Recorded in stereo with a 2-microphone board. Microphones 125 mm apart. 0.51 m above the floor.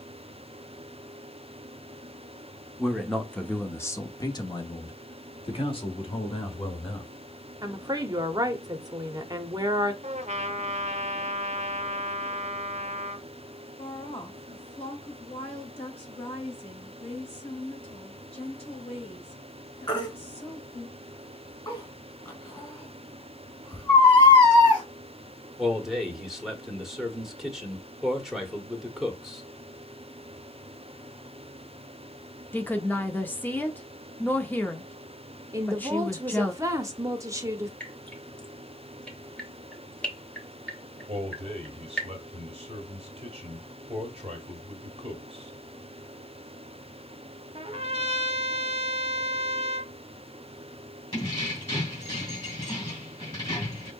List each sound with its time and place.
2.8 s a man speaking: 5° right (ahead or behind), 1.0 m; by 7.1 s 45° left (ahead or behind), 1.9 m
7.6 s a woman speaking: 30° right (ahead or behind), 0.9 m
10.0 s a trumpet: 65° right (ahead or behind), 0.8 m
13.8 s a woman speaking: 50° left (ahead or behind), 2.5 m
19.9 s a baby crying: 35° left (ahead or behind), 2.0 m
25.6 s a man speaking: 5° right (ahead or behind), 1.2 m
32.5 s a woman speaking: 15° left (ahead or behind), 0.8 m
35.5 s a woman speaking: 25° right (ahead or behind), 0.8 m
37.8 s dripping: 10° left (ahead or behind), 1.3 m
41.1 s a man speaking: 50° right (ahead or behind), 1.7 m
47.5 s a trumpet: 50° right (ahead or behind), 0.6 m
51.1 s keys jangling: 35° left (ahead or behind), 2.5 m